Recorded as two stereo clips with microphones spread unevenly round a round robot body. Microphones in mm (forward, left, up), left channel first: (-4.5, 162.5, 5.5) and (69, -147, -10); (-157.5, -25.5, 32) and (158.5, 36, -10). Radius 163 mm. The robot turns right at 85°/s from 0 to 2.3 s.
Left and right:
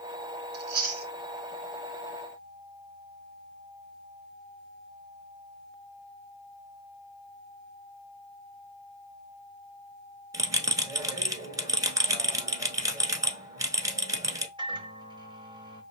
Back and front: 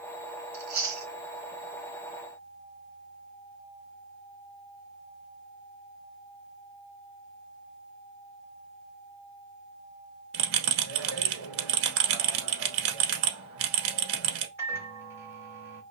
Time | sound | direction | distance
0.5 | chewing | 50° right | 1.3 m
10.3 | a bell | 5° left | 0.9 m
14.6 | a microwave | 35° right | 0.9 m